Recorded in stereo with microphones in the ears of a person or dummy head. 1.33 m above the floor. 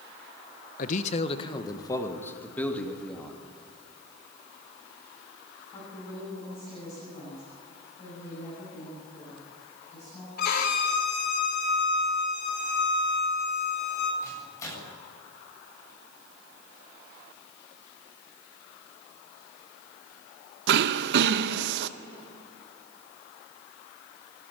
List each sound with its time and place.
0.8 s a man speaking: 50° left (ahead or behind), 1.3 m; by 3.4 s 5° left (ahead or behind), 3 m
5.7 s a woman speaking: 30° left (ahead or behind), 9 m
10.4 s a violin: 60° left (ahead or behind), 2.5 m
14.2 s a microwave: 20° left (ahead or behind), 7.5 m
20.7 s throat clearing: 65° right (ahead or behind), 0.7 m